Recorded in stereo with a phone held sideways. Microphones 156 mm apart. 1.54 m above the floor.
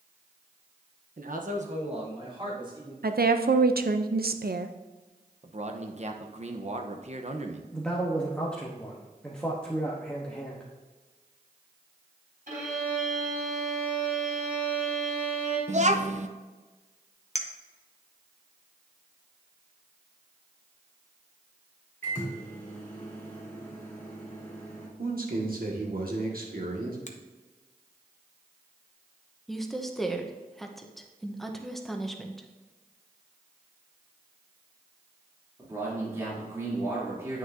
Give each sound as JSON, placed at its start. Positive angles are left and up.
{"t": 1.2, "sound": "a man speaking", "side_deg": -65, "distance_m": 0.8}
{"t": 3.0, "sound": "a woman speaking", "side_deg": -75, "distance_m": 0.6}
{"t": 5.4, "sound": "a man speaking", "side_deg": -45, "distance_m": 0.8}
{"t": 7.7, "sound": "a man speaking", "side_deg": 5, "distance_m": 1.0}
{"t": 12.5, "sound": "a violin", "side_deg": -65, "distance_m": 3.5}
{"t": 15.7, "sound": "a child speaking", "side_deg": -50, "distance_m": 0.6}
{"t": 17.4, "sound": "a clink", "side_deg": 45, "distance_m": 0.7}
{"t": 22.0, "sound": "a microwave", "side_deg": 10, "distance_m": 3.0}
{"t": 25.0, "sound": "a man speaking", "side_deg": -65, "distance_m": 1.8}
{"t": 27.1, "sound": "a finger snap", "side_deg": 50, "distance_m": 0.8}
{"t": 29.5, "sound": "a woman speaking", "side_deg": 0, "distance_m": 0.8}
{"t": 35.6, "sound": "a man speaking", "side_deg": -20, "distance_m": 3.0}